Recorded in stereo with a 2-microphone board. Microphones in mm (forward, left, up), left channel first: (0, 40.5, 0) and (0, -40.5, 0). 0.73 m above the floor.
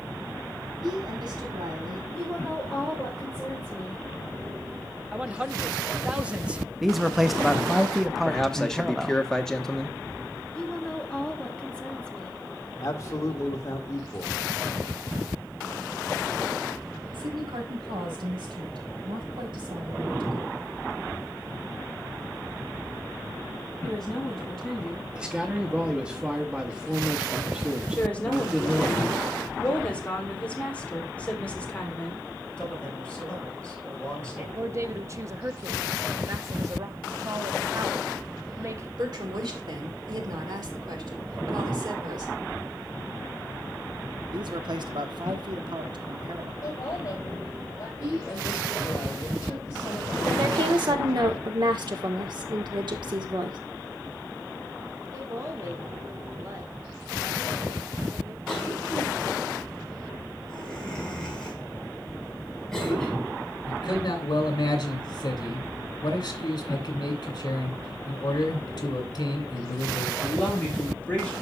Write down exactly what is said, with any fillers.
You and Mister Riley, you will know all what concerns me. I want hundreds, thousands. These were placed about five feet apart. Perhaps I should be purified, gentlemen. You will know all what concerns me. Absolutely without equal. Sidney Carton paused in his turn, not quite decided where to go. There is no one to attend you. The scattering volley was fired by the foremost of pursuers. There is no one to attend you. Lord has gone with his master, said Missus Kindleman. Some of them are celebrities, or long-standing. Lord David would choose a Hercules, massive as a rock, tall as a tower. Make Bertram wished then he had not asked the question, but all he said was, these were placed about five feet apart on parallel. There came a sudden note of masterfulness into the gypsy's voice. I could not well imagine, said he, what excuse I could make to Charon in order to obtain a little. Allow me to embrace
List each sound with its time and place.
0.8 s a woman speaking: 65° right (ahead or behind), 4.5 m
2.1 s a woman speaking: 10° right (ahead or behind), 3 m
5.1 s a man speaking: 15° right (ahead or behind), 0.7 m
6.8 s a man speaking: centre (ahead or behind), 0.6 m
8.2 s a man speaking: 5° left (ahead or behind), 1.1 m
10.5 s a woman speaking: 15° left (ahead or behind), 1.4 m
12.8 s a man speaking: 40° left (ahead or behind), 1.6 m
17.1 s a woman speaking: 80° right, 5 m
23.8 s a woman speaking: 5° left (ahead or behind), 6 m
25.1 s a man speaking: 15° right (ahead or behind), 1.1 m
28.0 s a woman speaking: 15° left (ahead or behind), 2 m
32.6 s a man speaking: 15° left (ahead or behind), 7 m
34.5 s a woman speaking: 40° right (ahead or behind), 0.7 m
39.0 s a woman speaking: 60° right (ahead or behind), 2.5 m
44.3 s a man speaking: 65° right (ahead or behind), 1.2 m
46.6 s a woman speaking: 40° left (ahead or behind), 5.5 m
48.0 s a woman speaking: 35° left (ahead or behind), 6 m
50.3 s a woman speaking: 65° right (ahead or behind), 1.5 m
55.1 s a woman speaking: 40° right (ahead or behind), 1.5 m
58.5 s a cough: 5° left (ahead or behind), 5 m
63.7 s a man speaking: 60° left (ahead or behind), 2.5 m
70.2 s a man speaking: 20° left (ahead or behind), 5 m